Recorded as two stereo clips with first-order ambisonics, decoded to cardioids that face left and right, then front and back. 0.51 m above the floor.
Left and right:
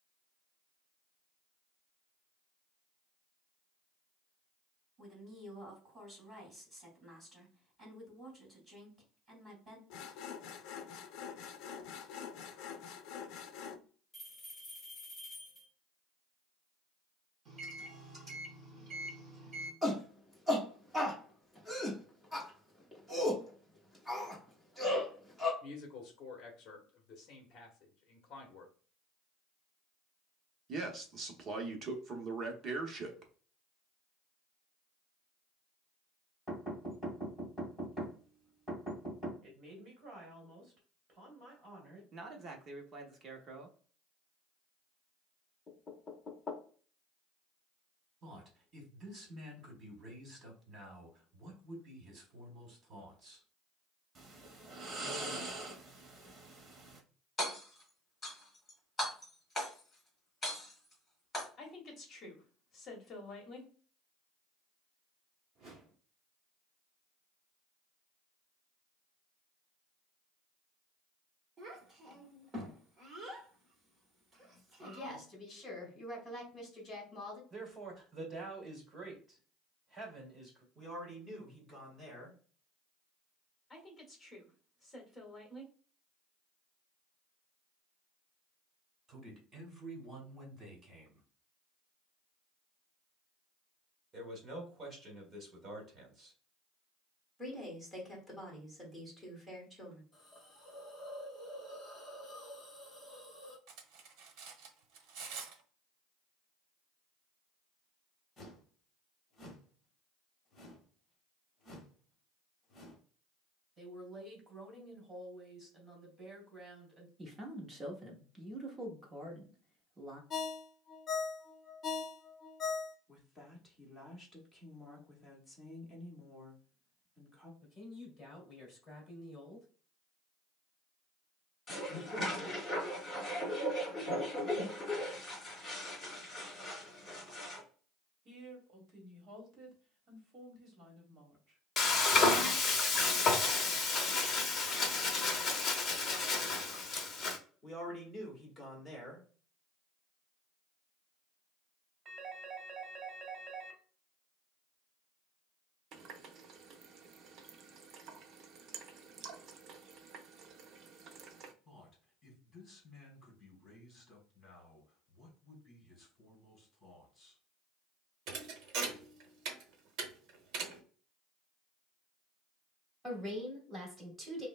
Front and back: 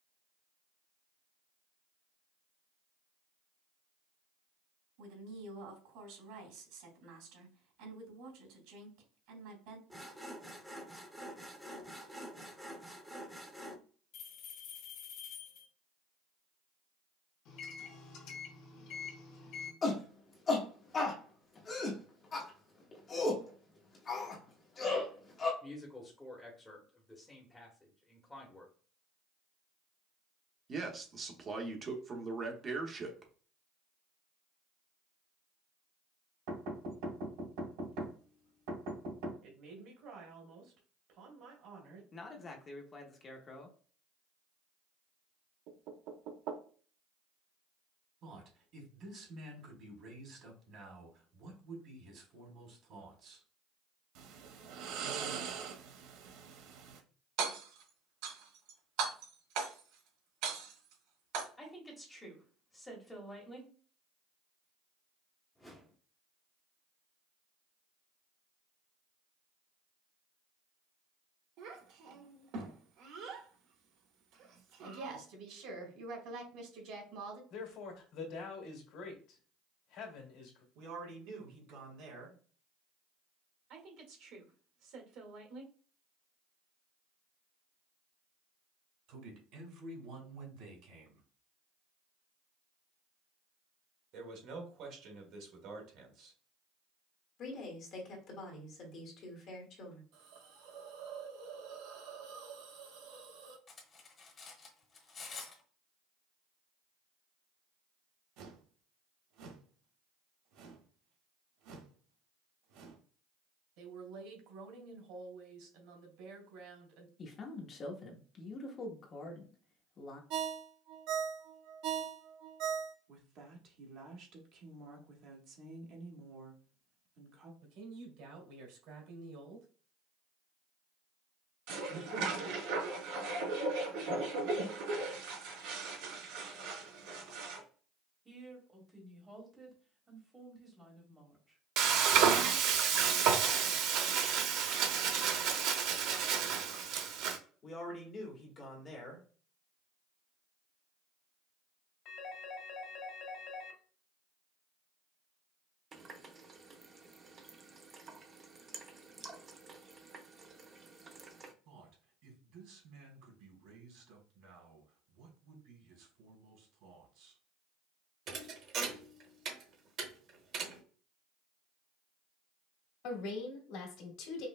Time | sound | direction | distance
5.0 | a woman speaking | 170° right | 2.5 m
9.9 | sawing | 95° left | 0.6 m
14.1 | a bell | 10° left | 1.2 m
17.4 | a microwave | 25° right | 2 m
19.8 | a shout | 5° right | 1.1 m
25.6 | a woman speaking | 75° left | 0.9 m
30.7 | a man speaking | 125° right | 0.8 m
36.5 | knocking | 175° right | 3 m
39.4 | a woman speaking | 155° right | 1.7 m
42.1 | a man speaking | 50° right | 0.8 m
45.7 | knocking | 160° left | 0.7 m
48.2 | a man speaking | 145° right | 1.7 m
54.1 | snoring | 160° right | 0.7 m
57.4 | hammering | 170° left | 2.5 m
61.6 | a woman speaking | 70° left | 1.1 m
65.5 | a whoosh | 85° right | 1.3 m
71.6 | a child speaking | 165° right | 1.3 m
74.8 | a woman speaking | 155° left | 2 m
77.5 | a man speaking | 20° right | 2 m
80.8 | a man speaking | 160° right | 2.5 m
83.7 | a woman speaking | 165° left | 1.6 m
89.1 | a man speaking | 160° right | 2 m
94.1 | a man speaking | 150° right | 1.6 m
97.4 | a woman speaking | 5° left | 1.6 m
100.1 | a hiss | 170° left | 2.5 m
103.7 | cutlery clinking | 65° right | 1.0 m
108.4 | a whoosh | 160° left | 1.1 m
113.8 | a woman speaking | 170° right | 2.5 m
117.2 | a man speaking | 30° right | 0.9 m
120.3 | a ringtone | 150° left | 0.6 m
123.1 | a woman speaking | 175° left | 1.2 m
127.6 | a man speaking | 170° left | 2 m
131.7 | dishes clattering | 165° left | 3 m
138.2 | a woman speaking | 110° right | 1.4 m
141.8 | frying | 155° left | 0.8 m
147.6 | a man speaking | 25° left | 1.4 m
152.1 | a phone ringing | 25° right | 2.0 m
155.9 | a running tap | 120° right | 0.5 m
161.7 | a man speaking | 165° left | 2.5 m
168.3 | a thud | 125° right | 0.9 m
173.0 | a woman speaking | 15° right | 1.9 m